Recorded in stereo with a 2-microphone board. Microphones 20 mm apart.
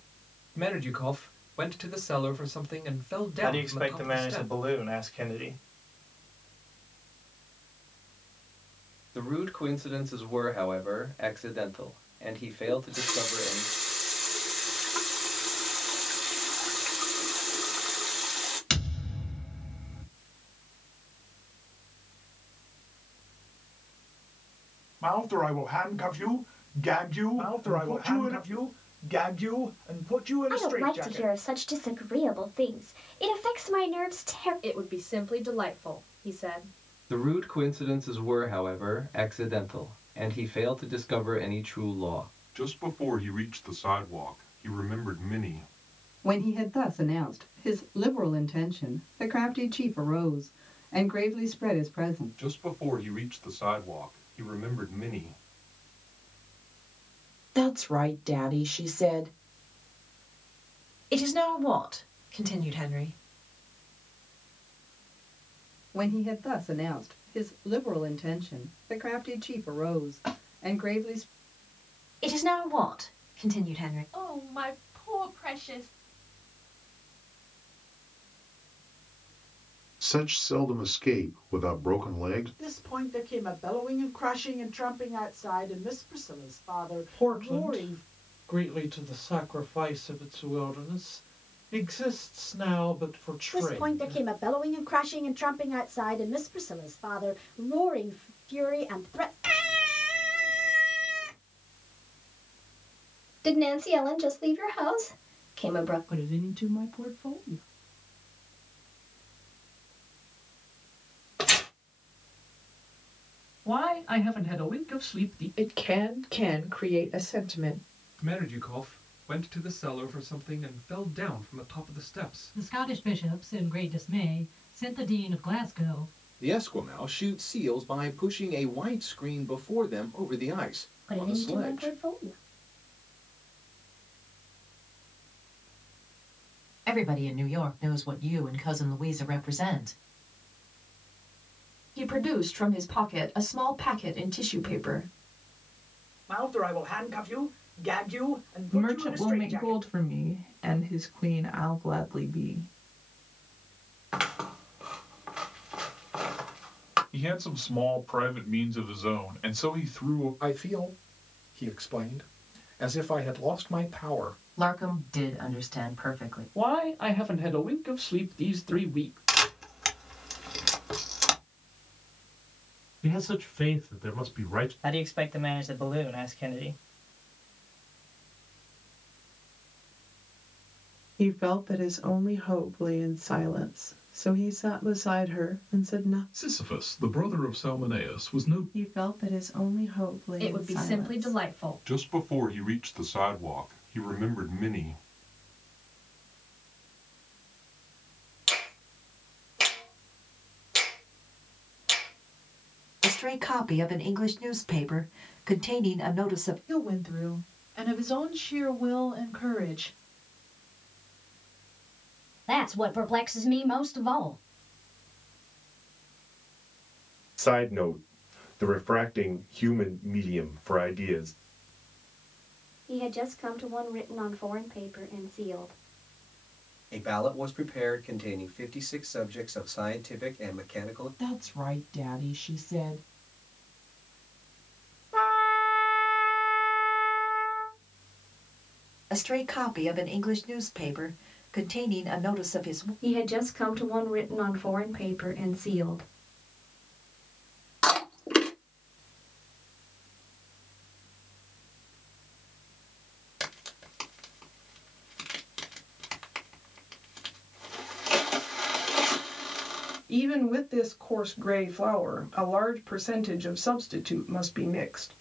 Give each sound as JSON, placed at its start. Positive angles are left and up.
{"t": 0.6, "sound": "a man speaking", "side_deg": 25, "distance_m": 1.1}
{"t": 3.4, "sound": "a man speaking", "side_deg": -10, "distance_m": 1.4}
{"t": 9.2, "sound": "a man speaking", "side_deg": -15, "distance_m": 0.9}
{"t": 12.7, "sound": "a running tap", "side_deg": 0, "distance_m": 0.8}
{"t": 18.7, "sound": "a thud", "side_deg": 35, "distance_m": 1.3}
{"t": 25.0, "sound": "a woman speaking", "side_deg": 20, "distance_m": 1.4}
{"t": 27.4, "sound": "a woman speaking", "side_deg": 20, "distance_m": 1.1}
{"t": 30.5, "sound": "a woman speaking", "side_deg": -15, "distance_m": 0.9}
{"t": 34.6, "sound": "a woman speaking", "side_deg": -15, "distance_m": 1.2}
{"t": 37.1, "sound": "a man speaking", "side_deg": -45, "distance_m": 1.1}
{"t": 42.5, "sound": "a man speaking", "side_deg": 25, "distance_m": 1.5}
{"t": 46.2, "sound": "a woman speaking", "side_deg": 30, "distance_m": 1.6}
{"t": 52.4, "sound": "a man speaking", "side_deg": -20, "distance_m": 1.4}
{"t": 57.5, "sound": "a woman speaking", "side_deg": -25, "distance_m": 1.1}
{"t": 61.1, "sound": "a woman speaking", "side_deg": 25, "distance_m": 1.1}
{"t": 65.9, "sound": "a woman speaking", "side_deg": -10, "distance_m": 1.1}
{"t": 70.2, "sound": "a splash", "side_deg": -15, "distance_m": 0.9}
{"t": 72.2, "sound": "a woman speaking", "side_deg": -5, "distance_m": 1.6}
{"t": 74.1, "sound": "a woman speaking", "side_deg": 20, "distance_m": 1.9}
{"t": 80.0, "sound": "a man speaking", "side_deg": -20, "distance_m": 1.0}
{"t": 82.6, "sound": "a woman speaking", "side_deg": 25, "distance_m": 1.7}
{"t": 87.1, "sound": "a man speaking", "side_deg": 5, "distance_m": 1.3}
{"t": 93.5, "sound": "a woman speaking", "side_deg": 20, "distance_m": 0.9}
{"t": 99.4, "sound": "a cat meowing", "side_deg": -60, "distance_m": 0.8}
{"t": 103.4, "sound": "a woman speaking", "side_deg": 25, "distance_m": 1.3}
{"t": 106.1, "sound": "a woman speaking", "side_deg": 40, "distance_m": 1.6}
{"t": 111.4, "sound": "tearing paper", "side_deg": 10, "distance_m": 1.3}
{"t": 113.7, "sound": "a man speaking", "side_deg": 30, "distance_m": 2.0}
{"t": 115.6, "sound": "a woman speaking", "side_deg": -25, "distance_m": 1.0}
{"t": 118.2, "sound": "a man speaking", "side_deg": 35, "distance_m": 2.0}
{"t": 122.5, "sound": "a man speaking", "side_deg": 35, "distance_m": 2.0}
{"t": 126.4, "sound": "a man speaking", "side_deg": -20, "distance_m": 1.1}
{"t": 131.1, "sound": "a woman speaking", "side_deg": -25, "distance_m": 1.4}
{"t": 136.9, "sound": "a woman speaking", "side_deg": 15, "distance_m": 1.6}
{"t": 142.0, "sound": "a woman speaking", "side_deg": 30, "distance_m": 1.8}
{"t": 146.3, "sound": "a woman speaking", "side_deg": -10, "distance_m": 1.3}
{"t": 148.7, "sound": "a woman speaking", "side_deg": -40, "distance_m": 1.3}
{"t": 154.1, "sound": "scissors", "side_deg": -35, "distance_m": 0.7}
{"t": 157.1, "sound": "a man speaking", "side_deg": 20, "distance_m": 1.0}
{"t": 160.4, "sound": "a man speaking", "side_deg": 10, "distance_m": 0.9}
{"t": 164.6, "sound": "a woman speaking", "side_deg": 40, "distance_m": 1.7}
{"t": 166.6, "sound": "a man speaking", "side_deg": -10, "distance_m": 0.9}
{"t": 169.3, "sound": "a camera shutter", "side_deg": -10, "distance_m": 0.7}
{"t": 173.0, "sound": "a man speaking", "side_deg": 30, "distance_m": 2.0}
{"t": 174.8, "sound": "a man speaking", "side_deg": -35, "distance_m": 1.1}
{"t": 181.2, "sound": "a woman speaking", "side_deg": -25, "distance_m": 1.0}
{"t": 186.3, "sound": "a man speaking", "side_deg": 40, "distance_m": 1.9}
{"t": 188.7, "sound": "a woman speaking", "side_deg": -5, "distance_m": 1.6}
{"t": 190.4, "sound": "a woman speaking", "side_deg": 0, "distance_m": 1.6}
{"t": 191.9, "sound": "a man speaking", "side_deg": -20, "distance_m": 1.3}
{"t": 198.5, "sound": "a finger snap", "side_deg": 20, "distance_m": 0.9}
{"t": 203.0, "sound": "a woman speaking", "side_deg": -20, "distance_m": 1.4}
{"t": 206.7, "sound": "a woman speaking", "side_deg": 20, "distance_m": 1.4}
{"t": 212.5, "sound": "a woman speaking", "side_deg": -25, "distance_m": 1.5}
{"t": 217.4, "sound": "a man speaking", "side_deg": 5, "distance_m": 1.1}
{"t": 222.9, "sound": "a woman speaking", "side_deg": -10, "distance_m": 1.3}
{"t": 226.9, "sound": "a man speaking", "side_deg": 25, "distance_m": 1.2}
{"t": 231.2, "sound": "a woman speaking", "side_deg": -5, "distance_m": 1.6}
{"t": 235.1, "sound": "a trumpet", "side_deg": 30, "distance_m": 1.9}
{"t": 239.1, "sound": "a woman speaking", "side_deg": -10, "distance_m": 1.1}
{"t": 243.0, "sound": "a woman speaking", "side_deg": 20, "distance_m": 1.8}
{"t": 247.8, "sound": "chewing", "side_deg": 50, "distance_m": 0.9}
{"t": 253.4, "sound": "a crack", "side_deg": 0, "distance_m": 1.1}
{"t": 260.1, "sound": "a woman speaking", "side_deg": -25, "distance_m": 1.4}